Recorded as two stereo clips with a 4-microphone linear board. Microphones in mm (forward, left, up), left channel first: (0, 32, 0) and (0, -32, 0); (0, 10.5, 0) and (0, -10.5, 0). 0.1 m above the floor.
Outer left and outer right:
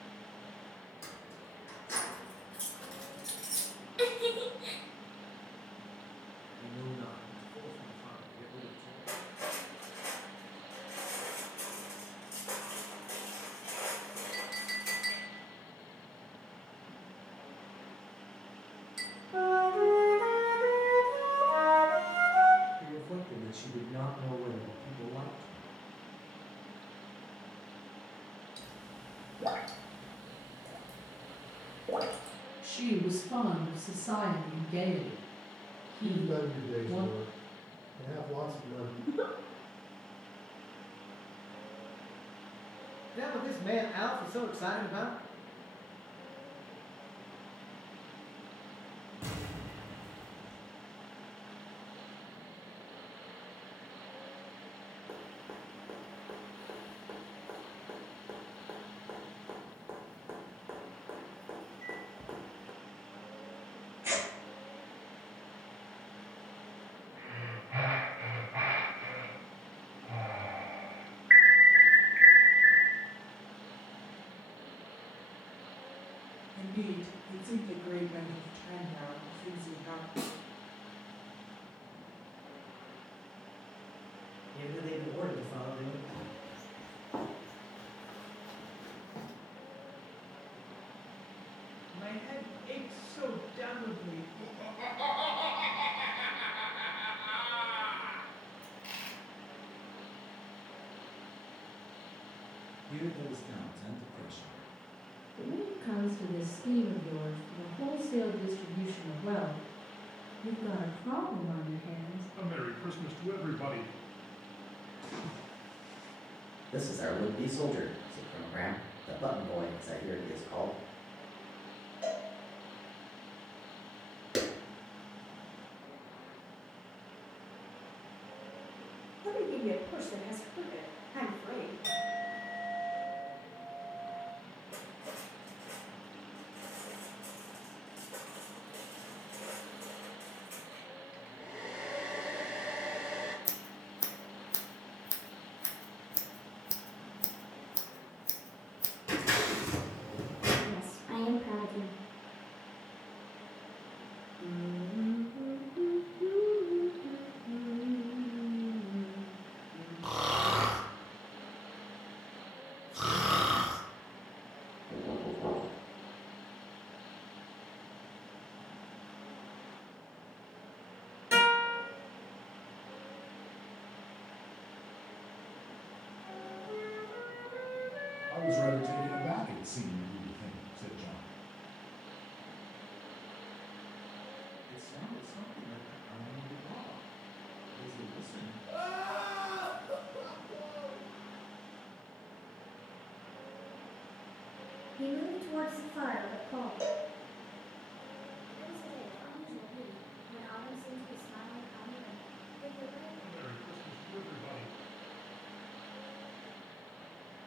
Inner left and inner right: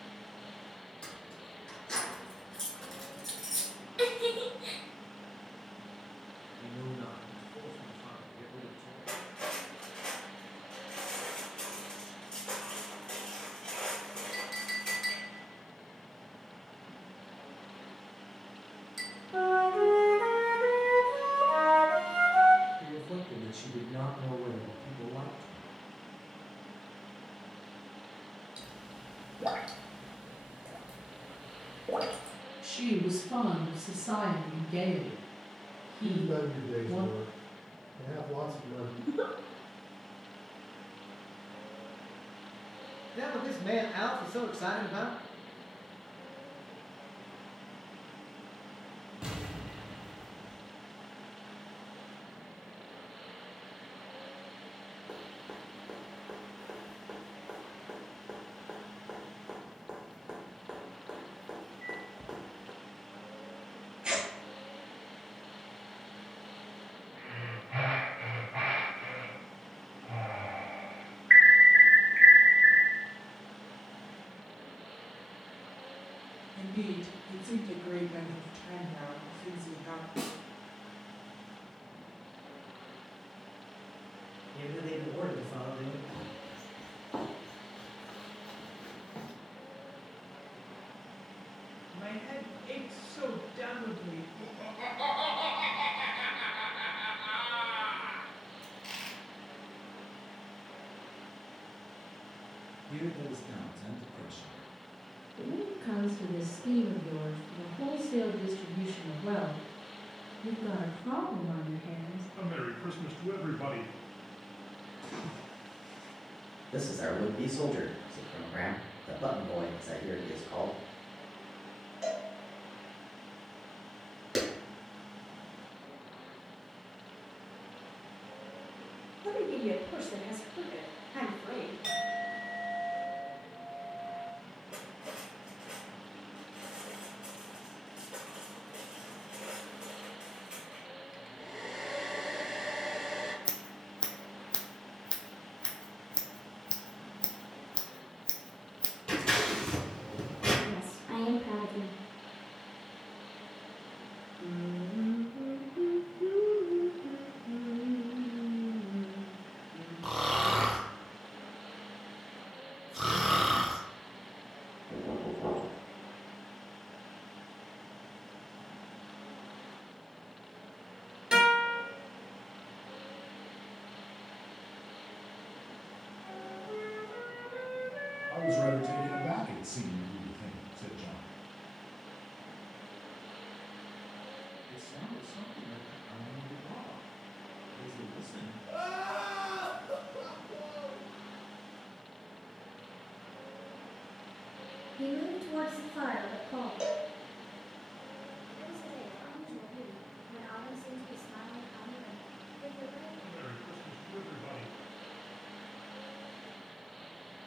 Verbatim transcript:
She was fond of society and gaiety. He He's done your day's work. And have lots of money. Is that what this man Alf is so excited about? Indeed, it seemed a great length of time now since it happened. Maybe they've ordered the following. My head aches so damnably. Here goes down and depression. But when it comes to this scheme of yours, the wholesale distribution of wealth, you've got a problem on your hands. A Merry Christmas to everybody. This is our would-be soldier, said Colonel Graham. The button boy, as I hear he is called. Let me give you a push that has hurt it. I'm afraid. I was rather taken aback at seeing you do the thing, said John. It sounded something like I wanted to talk. As they listened. He moved towards the fire but called. There was a day of unusual beauty when Alvin seemed to be smiling on the rain. Merry Christmas to everybody.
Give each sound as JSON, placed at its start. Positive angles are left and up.
{"t": 1.0, "sound": "keys jangling", "side_deg": 45, "distance_m": 1.7}
{"t": 4.0, "sound": "a giggle", "side_deg": 0, "distance_m": 0.9}
{"t": 6.6, "sound": "a man speaking", "side_deg": -30, "distance_m": 1.4}
{"t": 9.1, "sound": "cutlery clinking", "side_deg": 40, "distance_m": 1.6}
{"t": 14.3, "sound": "a clink", "side_deg": -5, "distance_m": 0.8}
{"t": 19.3, "sound": "a flute", "side_deg": -60, "distance_m": 1.1}
{"t": 22.8, "sound": "a man speaking", "side_deg": -15, "distance_m": 1.5}
{"t": 28.6, "sound": "a pop", "side_deg": -65, "distance_m": 0.9}
{"t": 32.6, "sound": "a woman speaking", "side_deg": -20, "distance_m": 1.3}
{"t": 36.0, "sound": "a man speaking", "side_deg": 5, "distance_m": 1.5}
{"t": 39.0, "sound": "a giggle", "side_deg": 20, "distance_m": 0.6}
{"t": 43.1, "sound": "a man speaking", "side_deg": 30, "distance_m": 1.3}
{"t": 49.2, "sound": "an explosion", "side_deg": -40, "distance_m": 0.7}
{"t": 55.1, "sound": "dripping", "side_deg": -35, "distance_m": 0.9}
{"t": 61.7, "sound": "a microwave", "side_deg": 45, "distance_m": 1.3}
{"t": 64.0, "sound": "tearing paper", "side_deg": -45, "distance_m": 1.6}
{"t": 67.2, "sound": "breathing", "side_deg": -25, "distance_m": 2.0}
{"t": 71.3, "sound": "an alarm", "side_deg": -20, "distance_m": 0.9}
{"t": 76.5, "sound": "a woman speaking", "side_deg": -25, "distance_m": 2.0}
{"t": 80.2, "sound": "a snare drum", "side_deg": 0, "distance_m": 1.1}
{"t": 84.5, "sound": "a man speaking", "side_deg": 20, "distance_m": 1.5}
{"t": 86.1, "sound": "running footsteps", "side_deg": 0, "distance_m": 1.4}
{"t": 91.9, "sound": "a woman speaking", "side_deg": 20, "distance_m": 1.3}
{"t": 94.3, "sound": "laughter", "side_deg": 20, "distance_m": 1.3}
{"t": 98.6, "sound": "a dropped coin", "side_deg": 20, "distance_m": 0.6}
{"t": 102.9, "sound": "a man speaking", "side_deg": 0, "distance_m": 1.4}
{"t": 105.4, "sound": "a woman speaking", "side_deg": 30, "distance_m": 1.4}
{"t": 112.4, "sound": "a man speaking", "side_deg": -5, "distance_m": 1.1}
{"t": 115.0, "sound": "a splash", "side_deg": 0, "distance_m": 1.2}
{"t": 116.7, "sound": "a man speaking", "side_deg": 25, "distance_m": 1.6}
{"t": 122.0, "sound": "a cowbell", "side_deg": -20, "distance_m": 1.5}
{"t": 124.3, "sound": "a clap", "side_deg": -5, "distance_m": 1.1}
{"t": 129.2, "sound": "a woman speaking", "side_deg": -45, "distance_m": 1.8}
{"t": 131.8, "sound": "a clink", "side_deg": -45, "distance_m": 1.3}
{"t": 134.7, "sound": "cutlery clinking", "side_deg": -45, "distance_m": 1.3}
{"t": 141.1, "sound": "a hair dryer", "side_deg": -20, "distance_m": 0.6}
{"t": 143.4, "sound": "scissors", "side_deg": 45, "distance_m": 0.6}
{"t": 149.1, "sound": "scissors", "side_deg": 40, "distance_m": 1.4}
{"t": 150.6, "sound": "a woman speaking", "side_deg": -5, "distance_m": 1.4}
{"t": 154.4, "sound": "singing", "side_deg": -40, "distance_m": 0.8}
{"t": 160.0, "sound": "snoring", "side_deg": -5, "distance_m": 0.7}
{"t": 164.9, "sound": "knocking", "side_deg": -5, "distance_m": 1.2}
{"t": 171.3, "sound": "a guitar", "side_deg": -40, "distance_m": 1.5}
{"t": 176.2, "sound": "a flute", "side_deg": -35, "distance_m": 1.2}
{"t": 178.3, "sound": "a man speaking", "side_deg": -20, "distance_m": 1.4}
{"t": 184.7, "sound": "a man speaking", "side_deg": -30, "distance_m": 2.0}
{"t": 188.7, "sound": "crying", "side_deg": -35, "distance_m": 1.3}
{"t": 195.0, "sound": "a woman speaking", "side_deg": -25, "distance_m": 1.2}
{"t": 196.8, "sound": "a cowbell", "side_deg": -45, "distance_m": 1.0}
{"t": 198.6, "sound": "a woman speaking", "side_deg": 25, "distance_m": 1.6}
{"t": 203.2, "sound": "a man speaking", "side_deg": 5, "distance_m": 2.0}